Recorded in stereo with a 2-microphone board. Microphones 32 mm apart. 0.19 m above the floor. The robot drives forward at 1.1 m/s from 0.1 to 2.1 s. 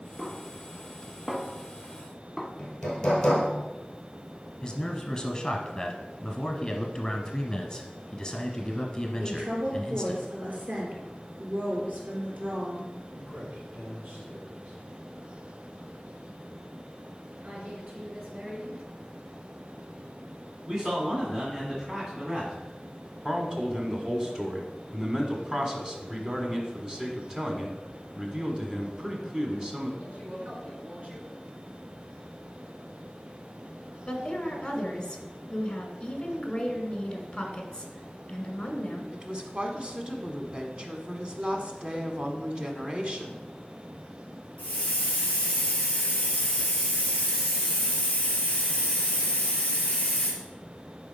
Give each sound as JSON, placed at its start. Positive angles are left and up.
{"t": 0.2, "sound": "a snare drum", "side_deg": -5, "distance_m": 1.8}
{"t": 2.6, "sound": "hammering", "side_deg": 20, "distance_m": 2.0}
{"t": 4.6, "sound": "a man speaking", "side_deg": 20, "distance_m": 1.1}
{"t": 9.2, "sound": "a woman speaking", "side_deg": -65, "distance_m": 3.5}
{"t": 13.1, "sound": "a man speaking", "side_deg": -65, "distance_m": 4.0}
{"t": 17.4, "sound": "a woman speaking", "side_deg": -55, "distance_m": 3.5}
{"t": 20.7, "sound": "a man speaking", "side_deg": -20, "distance_m": 1.7}
{"t": 23.2, "sound": "a man speaking", "side_deg": -25, "distance_m": 1.4}
{"t": 30.0, "sound": "a woman speaking", "side_deg": -45, "distance_m": 2.5}
{"t": 34.1, "sound": "a woman speaking", "side_deg": 25, "distance_m": 1.6}
{"t": 39.1, "sound": "a woman speaking", "side_deg": -40, "distance_m": 1.2}
{"t": 44.6, "sound": "a hiss", "side_deg": 45, "distance_m": 4.5}